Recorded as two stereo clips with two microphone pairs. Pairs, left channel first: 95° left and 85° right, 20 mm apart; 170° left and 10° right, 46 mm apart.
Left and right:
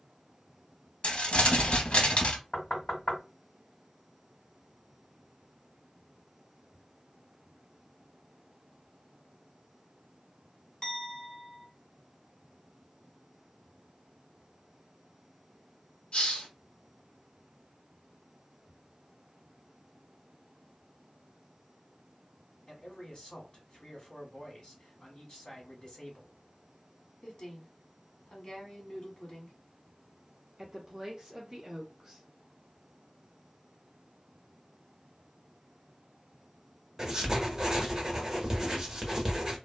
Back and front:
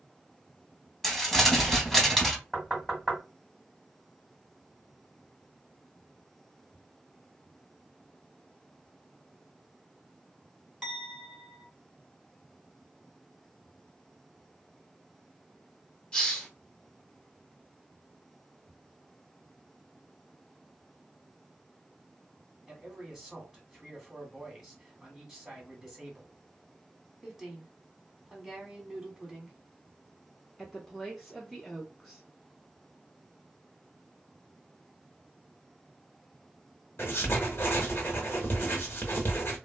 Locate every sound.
1.0 s crumpling: 85° left, 0.7 m
2.5 s knocking: 90° left, 1.3 m
10.8 s a clink: 90° left, 1.0 m
16.1 s a hiss: 95° left, 0.8 m
22.7 s a man speaking: 80° left, 1.4 m
27.2 s a woman speaking: 75° left, 1.4 m
30.6 s a woman speaking: 100° right, 1.2 m
37.0 s writing: 150° right, 0.9 m